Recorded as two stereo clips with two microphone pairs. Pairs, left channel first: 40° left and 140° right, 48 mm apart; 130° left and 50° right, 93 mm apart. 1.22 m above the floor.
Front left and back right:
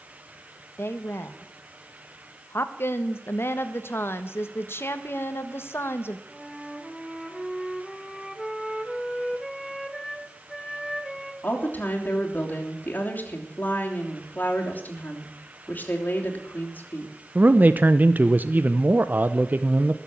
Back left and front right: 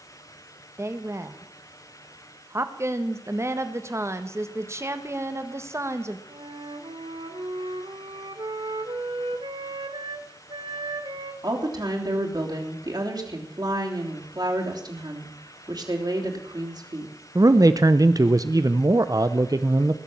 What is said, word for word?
They read, Hopkins, the man of the times, is the champion of the signs of... All the time they were building, the others came flying in with flower dust and honey, which they laid at the queen's feet. The room they turned into was even more odd-looking than the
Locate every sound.
0.8 s a woman speaking: 10° left, 1.4 m
6.3 s a flute: 50° right, 1.5 m
11.4 s a woman speaking: 10° right, 3 m
17.4 s a man speaking: 90° right, 0.7 m